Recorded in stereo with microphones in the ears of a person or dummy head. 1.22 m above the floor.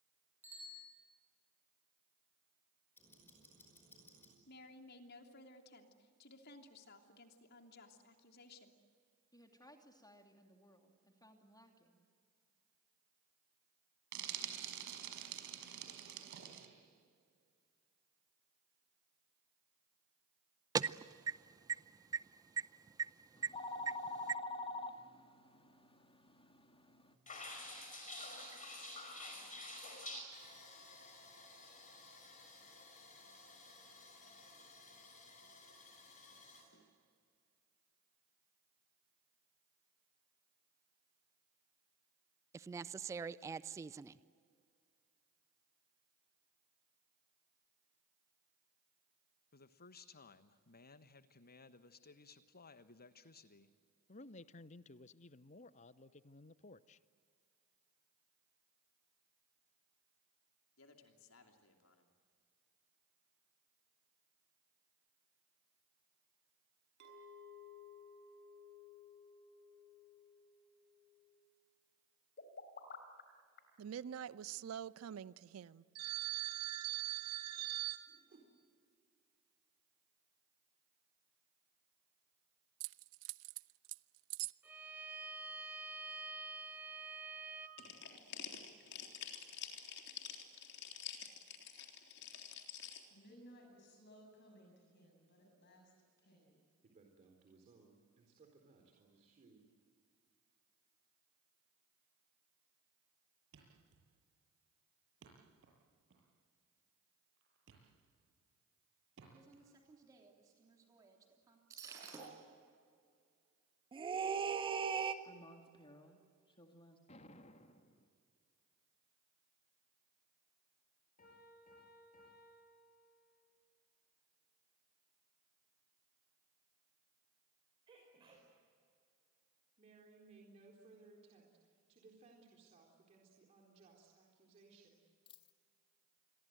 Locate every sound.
0.4 s a bicycle bell: 15° right (ahead or behind), 7.5 m
3.0 s ticking: 15° left (ahead or behind), 5.5 m
4.5 s a woman speaking: 65° left (ahead or behind), 3 m
9.3 s a woman speaking: 20° left (ahead or behind), 3 m
14.1 s frying: 70° right (ahead or behind), 4.5 m
20.8 s an alarm: 20° right (ahead or behind), 0.6 m
23.4 s a phone ringing: 25° left (ahead or behind), 1.8 m
27.3 s dripping: 40° left (ahead or behind), 5 m
30.3 s sawing: 45° left (ahead or behind), 7.5 m
36.7 s a snare drum: 65° left (ahead or behind), 9 m
42.5 s a woman speaking: 15° right (ahead or behind), 0.6 m
49.5 s a man speaking: 50° left (ahead or behind), 1.2 m
54.1 s a man speaking: 45° left (ahead or behind), 0.6 m
60.8 s a man speaking: 80° left, 2.5 m
67.0 s a clink: 55° right (ahead or behind), 6.5 m
72.4 s a pop: 65° left (ahead or behind), 3.5 m
73.8 s a woman speaking: 85° right, 0.8 m
76.0 s a phone ringing: 20° right (ahead or behind), 2 m
78.1 s a whoosh: 55° right (ahead or behind), 4.5 m
82.8 s keys jangling: 80° right, 0.8 m
84.6 s a violin: 5° right (ahead or behind), 2.5 m
87.8 s crushing: 65° left (ahead or behind), 3.5 m
93.1 s a woman speaking: 60° left (ahead or behind), 7.5 m
96.8 s a man speaking: 35° right (ahead or behind), 4 m
103.5 s a thud: 70° right (ahead or behind), 7 m
109.3 s a woman speaking: 15° right (ahead or behind), 3 m
111.7 s breaking glass: 15° right (ahead or behind), 6 m
113.9 s a scream: 30° right (ahead or behind), 1.6 m
115.2 s a woman speaking: 25° left (ahead or behind), 1.9 m
117.1 s an explosion: 40° left (ahead or behind), 1.8 m
121.2 s a piano: 45° left (ahead or behind), 8 m
127.9 s a sneeze: 30° right (ahead or behind), 5 m
129.8 s a woman speaking: 30° right (ahead or behind), 4 m
135.3 s a dropped coin: 30° left (ahead or behind), 1.1 m